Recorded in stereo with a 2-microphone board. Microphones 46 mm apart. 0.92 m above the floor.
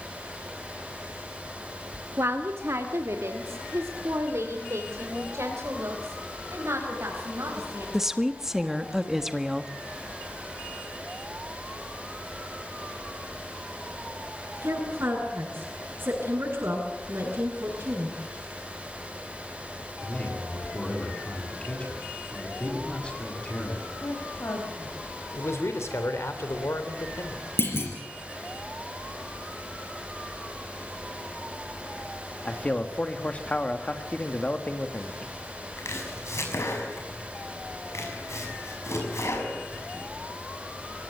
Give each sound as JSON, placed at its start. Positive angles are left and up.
{"t": 2.2, "sound": "a woman speaking", "side_deg": -65, "distance_m": 1.6}
{"t": 7.9, "sound": "a woman speaking", "side_deg": -5, "distance_m": 1.5}
{"t": 14.6, "sound": "a woman speaking", "side_deg": -55, "distance_m": 8.5}
{"t": 20.0, "sound": "a man speaking", "side_deg": 25, "distance_m": 8.5}
{"t": 24.0, "sound": "a woman speaking", "side_deg": 80, "distance_m": 5.5}
{"t": 25.3, "sound": "a man speaking", "side_deg": 80, "distance_m": 3.0}
{"t": 27.6, "sound": "a clunk", "side_deg": 60, "distance_m": 5.5}
{"t": 32.5, "sound": "a man speaking", "side_deg": 30, "distance_m": 1.8}
{"t": 35.8, "sound": "chopping", "side_deg": 85, "distance_m": 6.0}